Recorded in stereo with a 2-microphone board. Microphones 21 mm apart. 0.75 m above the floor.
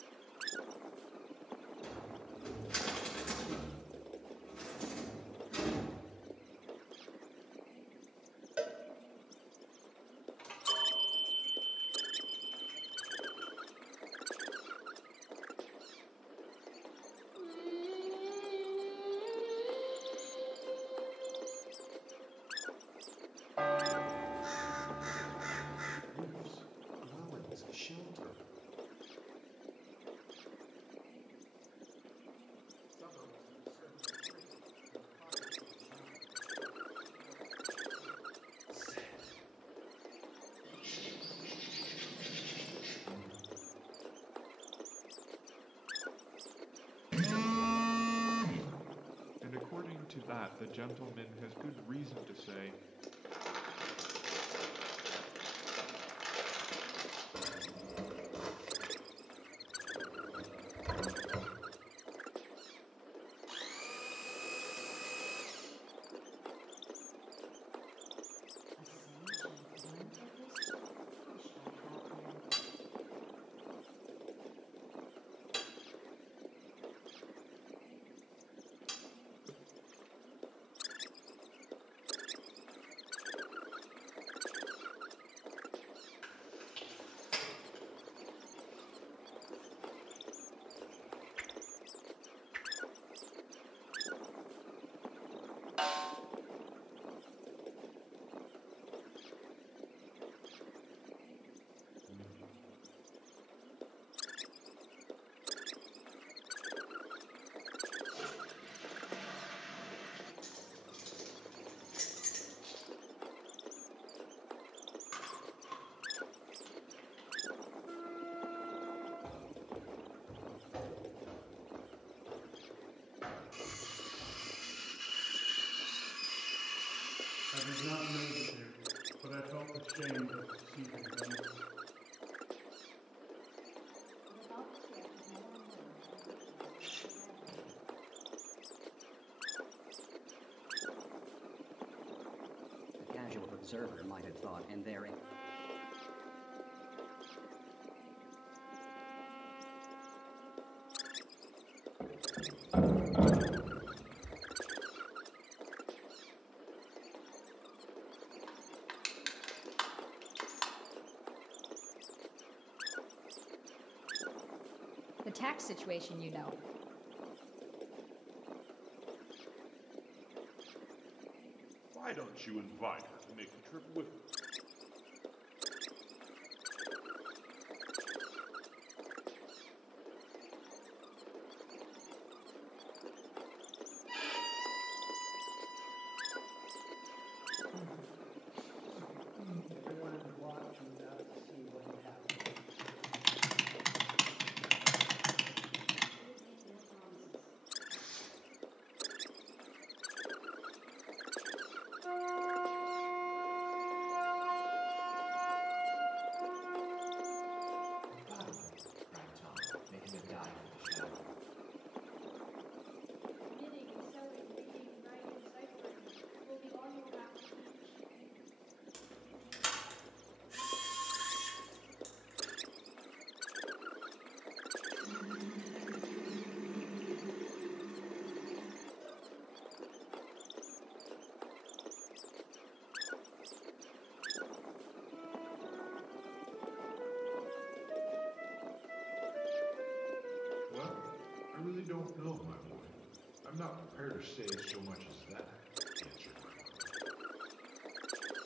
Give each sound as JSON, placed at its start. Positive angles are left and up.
{"t": 1.8, "sound": "a cupboard door", "side_deg": 35, "distance_m": 7.0}
{"t": 8.6, "sound": "a cowbell", "side_deg": -75, "distance_m": 1.0}
{"t": 10.4, "sound": "a chime", "side_deg": 60, "distance_m": 1.7}
{"t": 17.4, "sound": "singing", "side_deg": 10, "distance_m": 2.5}
{"t": 23.6, "sound": "a bell", "side_deg": -25, "distance_m": 0.9}
{"t": 26.1, "sound": "a man speaking", "side_deg": 0, "distance_m": 1.6}
{"t": 33.0, "sound": "a man speaking", "side_deg": 0, "distance_m": 2.5}
{"t": 38.7, "sound": "whispering", "side_deg": -30, "distance_m": 4.0}
{"t": 40.6, "sound": "a bird", "side_deg": 75, "distance_m": 5.0}
{"t": 43.0, "sound": "breathing", "side_deg": 30, "distance_m": 5.0}
{"t": 47.1, "sound": "a phone buzzing", "side_deg": -35, "distance_m": 1.0}
{"t": 49.4, "sound": "a man speaking", "side_deg": -20, "distance_m": 0.6}
{"t": 53.0, "sound": "crumpling", "side_deg": -15, "distance_m": 1.8}
{"t": 57.3, "sound": "a drawer", "side_deg": -25, "distance_m": 1.0}
{"t": 63.5, "sound": "a blender", "side_deg": -10, "distance_m": 1.3}
{"t": 68.8, "sound": "a woman speaking", "side_deg": 55, "distance_m": 4.0}
{"t": 72.5, "sound": "hammering", "side_deg": 15, "distance_m": 1.5}
{"t": 79.5, "sound": "a splash", "side_deg": -40, "distance_m": 0.6}
{"t": 86.2, "sound": "chewing", "side_deg": 45, "distance_m": 5.5}
{"t": 91.4, "sound": "a whoosh", "side_deg": -40, "distance_m": 0.7}
{"t": 95.8, "sound": "a snare drum", "side_deg": -40, "distance_m": 0.7}
{"t": 102.1, "sound": "breathing", "side_deg": -10, "distance_m": 1.8}
{"t": 108.1, "sound": "a toilet flushing", "side_deg": 5, "distance_m": 0.8}
{"t": 110.4, "sound": "keys jangling", "side_deg": 40, "distance_m": 3.5}
{"t": 112.6, "sound": "a crack", "side_deg": 30, "distance_m": 5.0}
{"t": 115.1, "sound": "chewing", "side_deg": 0, "distance_m": 2.5}
{"t": 117.8, "sound": "a flute", "side_deg": 45, "distance_m": 2.0}
{"t": 119.2, "sound": "running footsteps", "side_deg": 5, "distance_m": 2.5}
{"t": 123.5, "sound": "cutlery clinking", "side_deg": 5, "distance_m": 1.3}
{"t": 127.5, "sound": "a man speaking", "side_deg": -50, "distance_m": 2.5}
{"t": 134.3, "sound": "a woman speaking", "side_deg": 40, "distance_m": 2.5}
{"t": 136.8, "sound": "a squeak", "side_deg": -25, "distance_m": 0.5}
{"t": 143.0, "sound": "a man speaking", "side_deg": 25, "distance_m": 0.7}
{"t": 145.2, "sound": "a trumpet", "side_deg": -5, "distance_m": 0.7}
{"t": 152.0, "sound": "a thud", "side_deg": 55, "distance_m": 2.5}
{"t": 158.5, "sound": "crushing", "side_deg": 20, "distance_m": 1.0}
{"t": 165.2, "sound": "a woman speaking", "side_deg": 0, "distance_m": 0.6}
{"t": 171.9, "sound": "a man speaking", "side_deg": 40, "distance_m": 0.8}
{"t": 184.1, "sound": "a violin", "side_deg": 35, "distance_m": 1.5}
{"t": 187.7, "sound": "crying", "side_deg": 15, "distance_m": 5.0}
{"t": 189.7, "sound": "a man speaking", "side_deg": 45, "distance_m": 2.5}
{"t": 192.3, "sound": "writing", "side_deg": 10, "distance_m": 0.7}
{"t": 196.2, "sound": "a woman speaking", "side_deg": 45, "distance_m": 3.0}
{"t": 197.9, "sound": "tearing paper", "side_deg": 85, "distance_m": 3.0}
{"t": 202.0, "sound": "a flute", "side_deg": -20, "distance_m": 2.0}
{"t": 208.1, "sound": "a man speaking", "side_deg": 60, "distance_m": 4.5}
{"t": 213.5, "sound": "a woman speaking", "side_deg": 50, "distance_m": 4.0}
{"t": 218.9, "sound": "a camera shutter", "side_deg": 0, "distance_m": 3.5}
{"t": 224.9, "sound": "a running tap", "side_deg": -50, "distance_m": 0.7}
{"t": 229.0, "sound": "a cowbell", "side_deg": -15, "distance_m": 6.0}
{"t": 235.1, "sound": "a flute", "side_deg": -5, "distance_m": 1.2}
{"t": 240.7, "sound": "a man speaking", "side_deg": -25, "distance_m": 1.7}